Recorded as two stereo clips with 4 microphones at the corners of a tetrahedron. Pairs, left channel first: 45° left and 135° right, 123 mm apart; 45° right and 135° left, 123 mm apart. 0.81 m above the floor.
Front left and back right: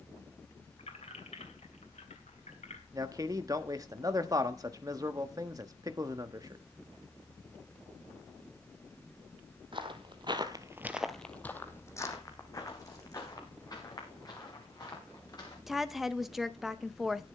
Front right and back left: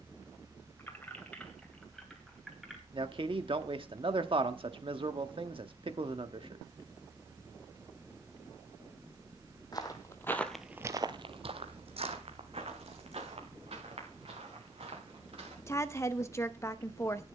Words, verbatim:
Now, Katie, don't waste another thought on such miserable things as pickles and undershirt. Tad's head was jerked back and forth.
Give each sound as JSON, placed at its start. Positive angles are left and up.
{"t": 0.8, "sound": "keys jangling", "azimuth_deg": 30, "distance_m": 2.5}
{"t": 2.9, "sound": "a man speaking", "azimuth_deg": 170, "distance_m": 1.2}
{"t": 9.7, "sound": "footsteps", "azimuth_deg": -100, "distance_m": 1.7}
{"t": 15.7, "sound": "a woman speaking", "azimuth_deg": -50, "distance_m": 0.8}